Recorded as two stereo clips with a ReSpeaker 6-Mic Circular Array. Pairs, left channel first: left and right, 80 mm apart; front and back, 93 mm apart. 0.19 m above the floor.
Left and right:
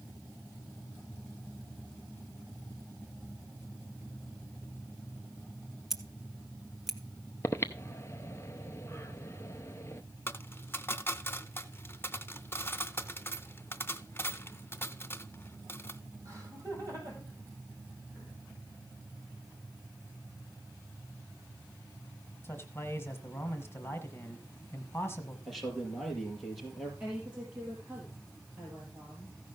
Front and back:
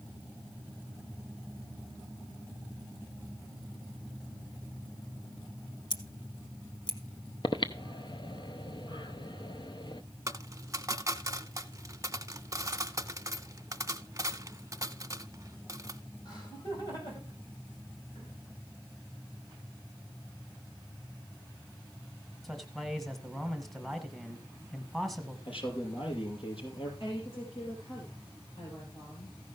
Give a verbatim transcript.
Such plays as the Romans delighted in, impossible. I shall deny the engagement, therefore. And you can take your honey. I learned wrong.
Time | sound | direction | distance
5.9 | scissors | 5° right | 1.1 m
7.4 | breathing | 35° left | 0.6 m
10.3 | a dropped coin | 140° left | 0.6 m
16.2 | laughter | 35° right | 7 m
22.4 | a man speaking | 85° left | 1.6 m
25.4 | a man speaking | 5° left | 5.5 m
27.0 | a woman speaking | 15° right | 4.5 m